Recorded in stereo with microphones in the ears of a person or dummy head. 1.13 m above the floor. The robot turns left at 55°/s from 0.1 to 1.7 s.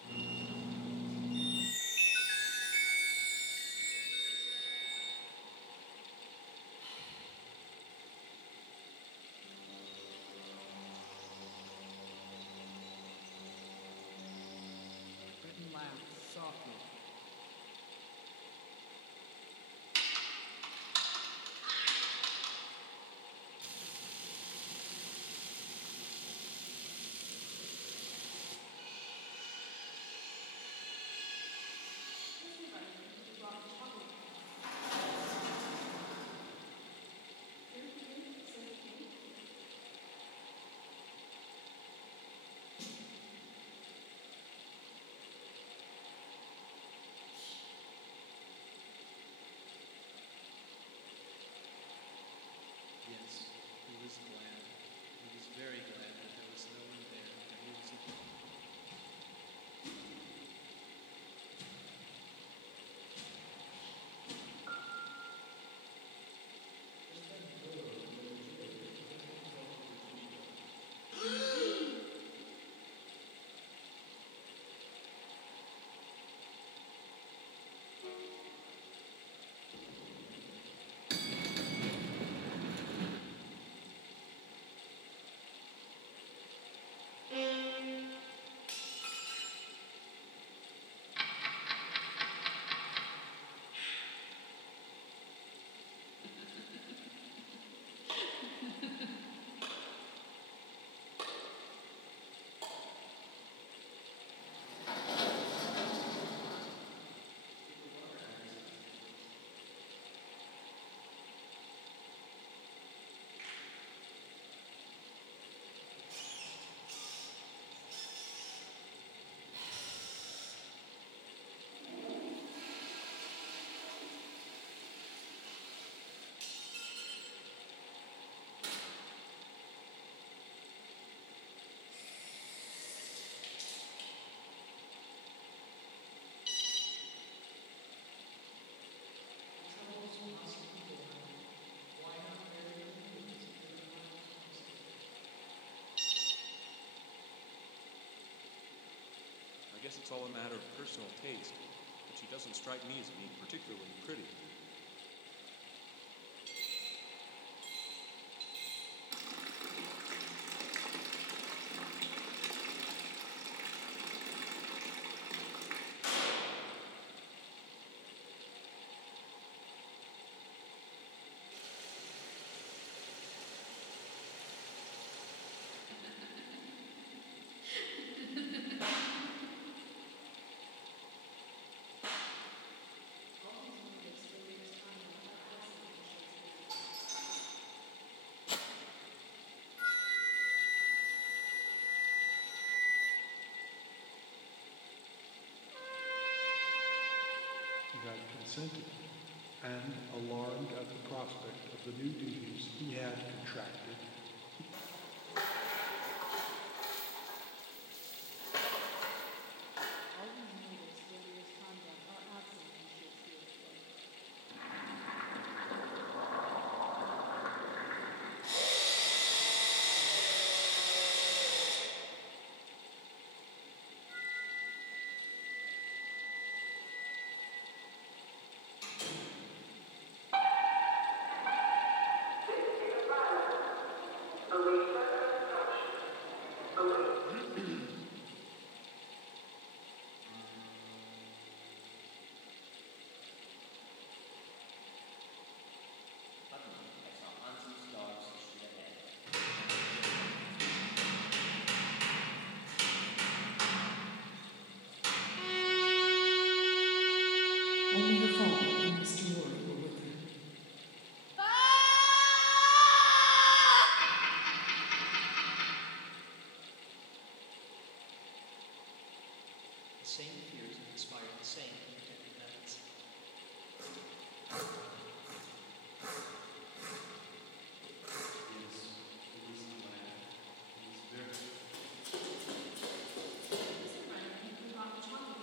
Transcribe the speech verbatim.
Britain laughs softly. Yes, he was glad. He was very glad that there was no one there, that he was alone. I guess it's all a matter of personal taste, but she doesn't strike me as being particularly pretty. Got consented, and, alarmed at the prospect of the new duties he had contracted, all who notice Lydia's conduct are absent in Shakespeare's only her father and Mister Lorry were with her. The same fears have inspired the same unintended methods. Yes, he was glad. He was very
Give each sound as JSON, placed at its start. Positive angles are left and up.
{"t": 1.3, "sound": "a chime", "side_deg": -35, "distance_m": 1.9}
{"t": 6.8, "sound": "breathing", "side_deg": 10, "distance_m": 1.8}
{"t": 9.4, "sound": "a bird", "side_deg": 50, "distance_m": 0.7}
{"t": 15.4, "sound": "a man speaking", "side_deg": 70, "distance_m": 0.7}
{"t": 19.9, "sound": "typing on a keyboard", "side_deg": -80, "distance_m": 1.6}
{"t": 21.6, "sound": "laughter", "side_deg": -75, "distance_m": 4.5}
{"t": 23.6, "sound": "frying", "side_deg": -10, "distance_m": 0.6}
{"t": 28.7, "sound": "cutlery clinking", "side_deg": -40, "distance_m": 1.8}
{"t": 32.4, "sound": "a woman speaking", "side_deg": -20, "distance_m": 2.5}
{"t": 34.2, "sound": "a sliding door", "side_deg": 85, "distance_m": 1.4}
{"t": 37.7, "sound": "a woman speaking", "side_deg": 35, "distance_m": 2.5}
{"t": 42.8, "sound": "a snare drum", "side_deg": 35, "distance_m": 2.5}
{"t": 47.3, "sound": "whispering", "side_deg": 70, "distance_m": 3.0}
{"t": 53.0, "sound": "a man speaking", "side_deg": -55, "distance_m": 1.1}
{"t": 58.1, "sound": "a whoosh", "side_deg": 45, "distance_m": 1.8}
{"t": 64.7, "sound": "a piano", "side_deg": -20, "distance_m": 1.1}
{"t": 67.1, "sound": "a man speaking", "side_deg": -35, "distance_m": 4.0}
{"t": 71.1, "sound": "breathing", "side_deg": 45, "distance_m": 0.5}
{"t": 78.0, "sound": "a piano", "side_deg": 65, "distance_m": 1.0}
{"t": 79.7, "sound": "a splash", "side_deg": 60, "distance_m": 0.8}
{"t": 81.1, "sound": "a bell", "side_deg": -50, "distance_m": 0.5}
{"t": 87.3, "sound": "a violin", "side_deg": -40, "distance_m": 0.8}
{"t": 88.7, "sound": "dishes clattering", "side_deg": 5, "distance_m": 1.0}
{"t": 91.2, "sound": "ticking", "side_deg": 0, "distance_m": 1.3}
{"t": 93.7, "sound": "a bird", "side_deg": 45, "distance_m": 3.5}
{"t": 96.2, "sound": "laughter", "side_deg": 35, "distance_m": 0.8}
{"t": 98.1, "sound": "chopping", "side_deg": -30, "distance_m": 3.0}
{"t": 104.4, "sound": "a sliding door", "side_deg": 25, "distance_m": 0.5}
{"t": 107.7, "sound": "a man speaking", "side_deg": 80, "distance_m": 3.5}
{"t": 113.4, "sound": "a pop", "side_deg": -45, "distance_m": 3.0}
{"t": 115.8, "sound": "a squeak", "side_deg": -45, "distance_m": 4.0}
{"t": 119.5, "sound": "breathing", "side_deg": -15, "distance_m": 1.4}
{"t": 121.7, "sound": "a toilet flushing", "side_deg": -45, "distance_m": 0.7}
{"t": 126.4, "sound": "dishes clattering", "side_deg": -35, "distance_m": 2.5}
{"t": 128.6, "sound": "crushing", "side_deg": -55, "distance_m": 2.5}
{"t": 131.9, "sound": "a running tap", "side_deg": 55, "distance_m": 3.5}
{"t": 136.5, "sound": "an alarm", "side_deg": -5, "distance_m": 0.9}
{"t": 139.6, "sound": "a woman speaking", "side_deg": -65, "distance_m": 4.5}
{"t": 146.0, "sound": "an alarm", "side_deg": -10, "distance_m": 0.9}
{"t": 149.7, "sound": "a man speaking", "side_deg": 15, "distance_m": 0.5}
{"t": 156.5, "sound": "a dropped coin", "side_deg": -35, "distance_m": 2.5}
{"t": 159.1, "sound": "a running tap", "side_deg": -15, "distance_m": 0.6}
{"t": 166.0, "sound": "a gunshot", "side_deg": 75, "distance_m": 1.8}
{"t": 171.5, "sound": "boiling", "side_deg": -45, "distance_m": 4.5}
{"t": 175.9, "sound": "laughter", "side_deg": -60, "distance_m": 3.0}
{"t": 178.8, "sound": "a gunshot", "side_deg": -10, "distance_m": 1.1}
{"t": 183.4, "sound": "a woman speaking", "side_deg": -55, "distance_m": 4.5}
{"t": 186.7, "sound": "a doorbell", "side_deg": -20, "distance_m": 4.5}
{"t": 188.5, "sound": "a whoosh", "side_deg": 20, "distance_m": 0.6}
{"t": 189.8, "sound": "a flute", "side_deg": 80, "distance_m": 0.9}
{"t": 195.7, "sound": "a trumpet", "side_deg": -10, "distance_m": 1.6}
{"t": 197.9, "sound": "a man speaking", "side_deg": 5, "distance_m": 0.8}
{"t": 204.7, "sound": "a rattle", "side_deg": 15, "distance_m": 1.0}
{"t": 210.1, "sound": "a woman speaking", "side_deg": -20, "distance_m": 0.7}
{"t": 214.5, "sound": "boiling", "side_deg": 85, "distance_m": 1.4}
{"t": 218.4, "sound": "a drill", "side_deg": 20, "distance_m": 4.0}
{"t": 224.1, "sound": "a flute", "side_deg": -15, "distance_m": 0.7}
{"t": 228.8, "sound": "a door slam", "side_deg": 30, "distance_m": 4.5}
{"t": 230.3, "sound": "a fire alarm", "side_deg": -25, "distance_m": 1.8}
{"t": 237.2, "sound": "throat clearing", "side_deg": -10, "distance_m": 0.5}
{"t": 240.2, "sound": "a guitar", "side_deg": 85, "distance_m": 3.0}
{"t": 246.5, "sound": "a man speaking", "side_deg": 30, "distance_m": 1.4}
{"t": 249.3, "sound": "hammering", "side_deg": -75, "distance_m": 1.8}
{"t": 255.4, "sound": "a violin", "side_deg": 0, "distance_m": 0.5}
{"t": 257.9, "sound": "a woman speaking", "side_deg": 35, "distance_m": 0.9}
{"t": 261.4, "sound": "a shout", "side_deg": 25, "distance_m": 0.6}
{"t": 264.0, "sound": "ticking", "side_deg": 70, "distance_m": 3.5}
{"t": 270.0, "sound": "a man speaking", "side_deg": -35, "distance_m": 1.7}
{"t": 273.8, "sound": "sawing", "side_deg": -10, "distance_m": 1.4}
{"t": 278.4, "sound": "a man speaking", "side_deg": 75, "distance_m": 4.0}
{"t": 281.3, "sound": "running footsteps", "side_deg": 65, "distance_m": 2.5}
{"t": 283.8, "sound": "a woman speaking", "side_deg": -85, "distance_m": 3.5}